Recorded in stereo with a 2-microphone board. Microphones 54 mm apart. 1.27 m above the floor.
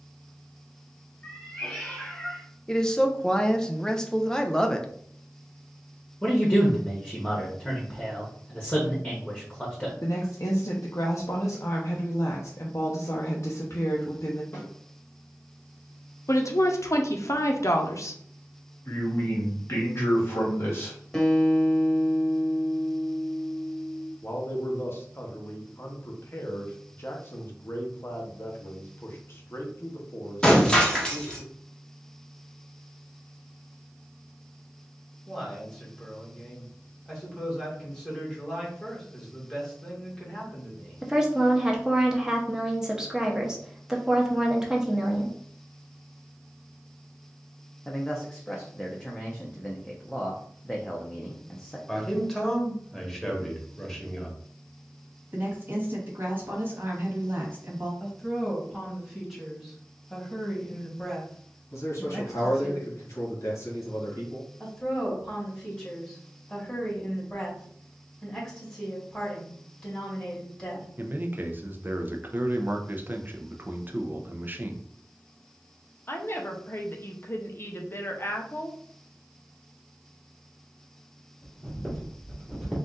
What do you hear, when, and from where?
1.2 s a cat meowing: 25° left (ahead or behind), 1.3 m; by 2.5 s 5° left (ahead or behind), 1.6 m
2.7 s a man speaking: 10° left (ahead or behind), 0.5 m
6.2 s a man speaking: 10° left (ahead or behind), 1.1 m
10.0 s a woman speaking: 60° left (ahead or behind), 0.7 m
14.5 s a snare drum: 40° left (ahead or behind), 1.9 m
16.3 s a woman speaking: 65° left (ahead or behind), 0.7 m
18.9 s a man speaking: 45° left (ahead or behind), 1.8 m
21.1 s a guitar: 15° left (ahead or behind), 1.2 m
24.2 s a man speaking: 45° left (ahead or behind), 0.9 m
30.4 s breaking glass: 15° left (ahead or behind), 1.0 m
35.3 s a man speaking: 15° left (ahead or behind), 1.7 m
41.0 s a woman speaking: 10° right (ahead or behind), 0.9 m
47.9 s a man speaking: 5° left (ahead or behind), 0.6 m
51.9 s a man speaking: 5° left (ahead or behind), 1.3 m
55.3 s a woman speaking: 40° right (ahead or behind), 1.4 m
58.0 s a woman speaking: centre (ahead or behind), 1.7 m
61.7 s a man speaking: 60° left (ahead or behind), 1.7 m
64.6 s a woman speaking: 15° left (ahead or behind), 2.5 m
71.0 s a man speaking: 35° right (ahead or behind), 0.6 m
76.1 s a woman speaking: 45° left (ahead or behind), 0.7 m
81.4 s breathing: 5° left (ahead or behind), 1.4 m